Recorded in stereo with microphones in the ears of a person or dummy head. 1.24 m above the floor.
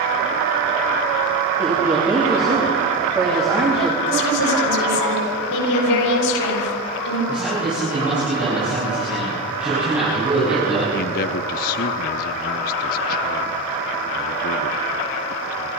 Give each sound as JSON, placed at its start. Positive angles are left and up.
{"t": 1.6, "sound": "a woman speaking", "side_deg": -20, "distance_m": 2.5}
{"t": 4.1, "sound": "a woman speaking", "side_deg": 75, "distance_m": 7.5}
{"t": 7.3, "sound": "a man speaking", "side_deg": -15, "distance_m": 8.5}
{"t": 10.9, "sound": "a man speaking", "side_deg": 50, "distance_m": 0.6}